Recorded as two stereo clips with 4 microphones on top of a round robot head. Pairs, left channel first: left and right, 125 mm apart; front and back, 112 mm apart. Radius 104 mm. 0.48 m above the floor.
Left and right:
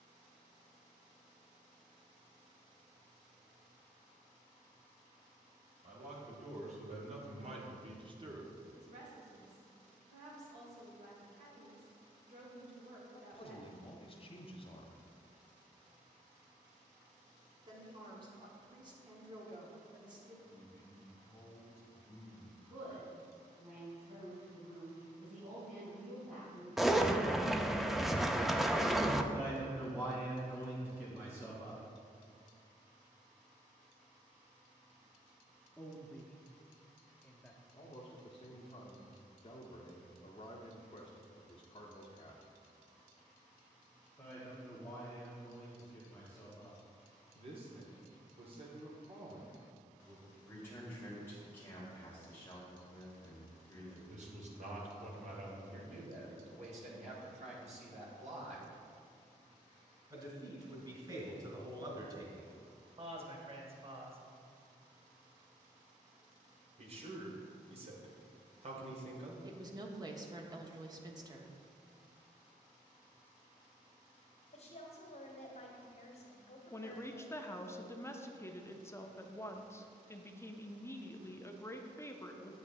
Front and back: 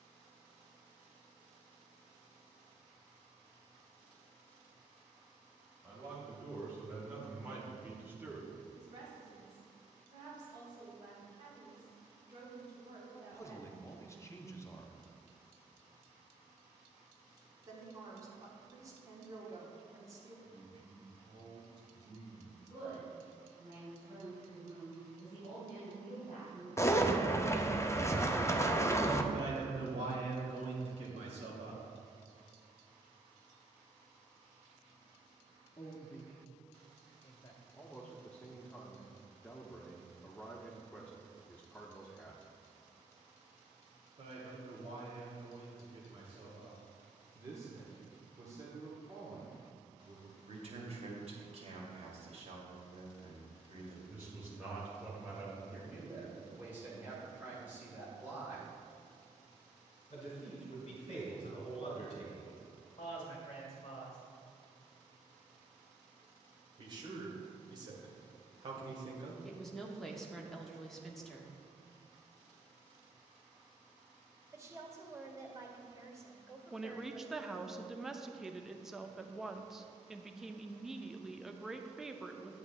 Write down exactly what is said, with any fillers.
I locked the door so that nothing might be disturbed. His restlessness, perhaps also the lack of happiness, drove him to work How without puzzling rest. all these changes are. Then the arms of priest and Drogo are disappearing. Good. Lang turned to the room to see old man wheel back from the but I don't know why I am going to give myself up. Only came back. Almost at the same time, Dalbray arrived in quest of his cardinal's hat. But I don't know why I am going to give myself up. This man was said to have fallen with a return trip to the camp past the shelter cliff and breathing. This was not what Madame Pigny. I knew better than to waste any effort trying to see that fly. A defeat would be fatal to the whole undertaking. Pause, my friends, pause. Be sure, he said. How can you think of? It was no place for an elderly spinster. But she also learned that, like the nurse of Gopher When it reached the house, it domesticated itself at once and became immediately a great favorite with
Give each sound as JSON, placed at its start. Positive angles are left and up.
{"t": 5.8, "sound": "a man speaking", "azimuth_deg": -100, "distance_m": 3.0}
{"t": 8.8, "sound": "a woman speaking", "azimuth_deg": -120, "distance_m": 2.5}
{"t": 13.1, "sound": "a man speaking", "azimuth_deg": 60, "distance_m": 1.2}
{"t": 17.7, "sound": "a woman speaking", "azimuth_deg": -130, "distance_m": 1.6}
{"t": 20.4, "sound": "a man speaking", "azimuth_deg": 150, "distance_m": 2.0}
{"t": 22.6, "sound": "a woman speaking", "azimuth_deg": -130, "distance_m": 3.0}
{"t": 26.8, "sound": "a zipper", "azimuth_deg": -5, "distance_m": 0.6}
{"t": 29.3, "sound": "a man speaking", "azimuth_deg": -165, "distance_m": 2.5}
{"t": 35.8, "sound": "a man speaking", "azimuth_deg": 10, "distance_m": 0.9}
{"t": 37.7, "sound": "a man speaking", "azimuth_deg": 75, "distance_m": 1.1}
{"t": 44.2, "sound": "a man speaking", "azimuth_deg": 170, "distance_m": 1.7}
{"t": 47.4, "sound": "a man speaking", "azimuth_deg": -120, "distance_m": 1.2}
{"t": 50.4, "sound": "a man speaking", "azimuth_deg": 165, "distance_m": 2.0}
{"t": 54.1, "sound": "a man speaking", "azimuth_deg": -100, "distance_m": 2.0}
{"t": 55.6, "sound": "a man speaking", "azimuth_deg": -105, "distance_m": 2.0}
{"t": 60.1, "sound": "a man speaking", "azimuth_deg": -40, "distance_m": 2.0}
{"t": 63.0, "sound": "a man speaking", "azimuth_deg": -55, "distance_m": 2.0}
{"t": 66.8, "sound": "a man speaking", "azimuth_deg": -125, "distance_m": 1.5}
{"t": 69.5, "sound": "a woman speaking", "azimuth_deg": -80, "distance_m": 1.0}
{"t": 74.5, "sound": "a woman speaking", "azimuth_deg": 120, "distance_m": 1.8}
{"t": 76.7, "sound": "a woman speaking", "azimuth_deg": 100, "distance_m": 0.7}